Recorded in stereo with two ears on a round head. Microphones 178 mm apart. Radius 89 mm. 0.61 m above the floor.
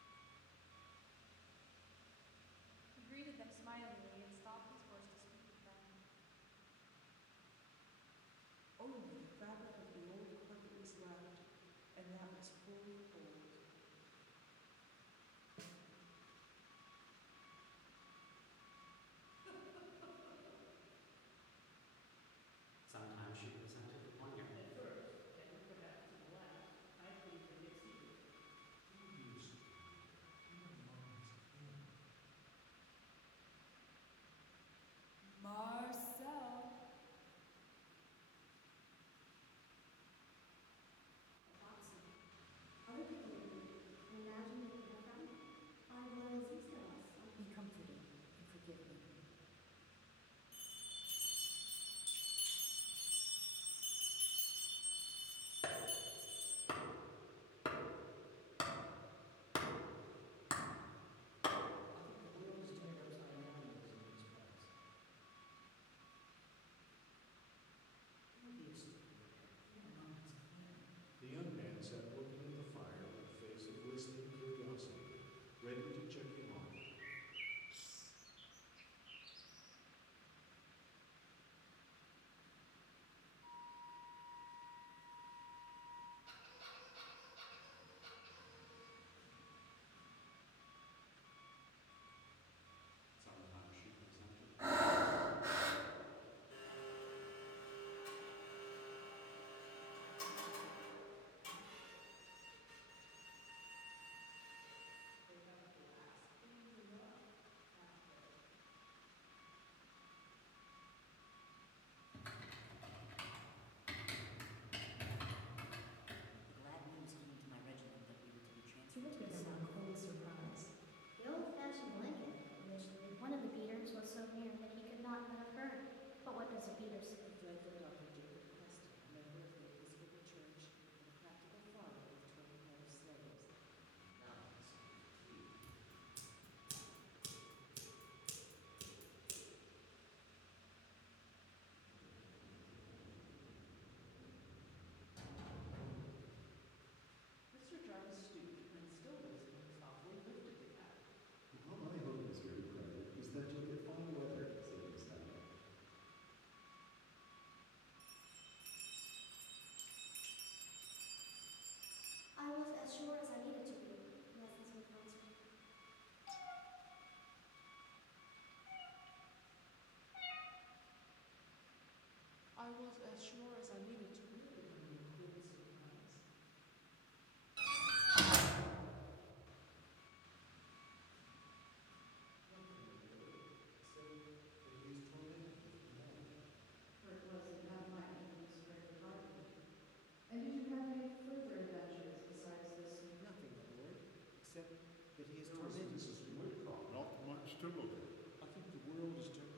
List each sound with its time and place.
3.0 s a woman speaking: 15° right (ahead or behind), 0.8 m
8.8 s a woman speaking: 30° right (ahead or behind), 0.7 m
15.6 s a snare drum: 45° right (ahead or behind), 0.5 m
19.3 s laughter: 35° left (ahead or behind), 2.0 m
22.9 s a man speaking: 65° left (ahead or behind), 1.6 m
24.5 s a man speaking: 20° left (ahead or behind), 1.0 m
28.9 s a man speaking: 10° right (ahead or behind), 2 m
35.2 s a woman speaking: 20° left (ahead or behind), 0.7 m
41.5 s a woman speaking: 60° left (ahead or behind), 2 m
47.4 s a woman speaking: 10° right (ahead or behind), 0.8 m
50.5 s a bell: 30° left (ahead or behind), 2.5 m
55.6 s chopping: 25° left (ahead or behind), 0.9 m
62.0 s a man speaking: 45° right (ahead or behind), 1.4 m
68.3 s a man speaking: 75° left (ahead or behind), 2.5 m
71.2 s a man speaking: centre (ahead or behind), 1.3 m
76.7 s a bird: 5° right (ahead or behind), 0.6 m
83.4 s a flute: 70° left (ahead or behind), 0.5 m
86.3 s a squeak: 30° right (ahead or behind), 1.8 m
93.2 s a man speaking: 50° left (ahead or behind), 1.6 m
94.6 s breathing: 15° right (ahead or behind), 0.6 m
96.5 s a blender: 75° left (ahead or behind), 2.5 m
101.6 s a violin: centre (ahead or behind), 1.5 m
105.3 s a woman speaking: 35° right (ahead or behind), 2.5 m
112.1 s typing on a keyboard: 10° left (ahead or behind), 1.2 m
116.5 s a man speaking: 35° left (ahead or behind), 0.9 m
119.0 s a woman speaking: 15° right (ahead or behind), 1.2 m
121.2 s a woman speaking: 60° left (ahead or behind), 1.5 m
123.2 s a woman speaking: 10° left (ahead or behind), 1.1 m
127.2 s a woman speaking: 20° right (ahead or behind), 1.0 m
133.9 s a man speaking: 55° right (ahead or behind), 2.0 m
135.6 s scissors: 80° right, 1.8 m
141.9 s a sliding door: 25° left (ahead or behind), 1.7 m
147.5 s a woman speaking: 15° left (ahead or behind), 1.0 m
151.5 s a man speaking: 40° right (ahead or behind), 1.6 m
158.0 s a bell: 60° right (ahead or behind), 0.8 m
162.4 s a woman speaking: 50° left (ahead or behind), 1.1 m
166.3 s a cat meowing: 70° left (ahead or behind), 0.7 m
172.6 s a woman speaking: 5° right (ahead or behind), 0.6 m
174.3 s a woman speaking: 55° left (ahead or behind), 1.9 m
177.6 s a door slam: 20° right (ahead or behind), 0.6 m
182.5 s a man speaking: 60° right (ahead or behind), 2.0 m
187.0 s a woman speaking: centre (ahead or behind), 2.5 m
193.2 s a man speaking: centre (ahead or behind), 0.6 m
195.4 s a man speaking: 20° right (ahead or behind), 1.2 m
196.9 s a man speaking: 25° left (ahead or behind), 0.6 m
198.4 s a man speaking: 30° left (ahead or behind), 0.6 m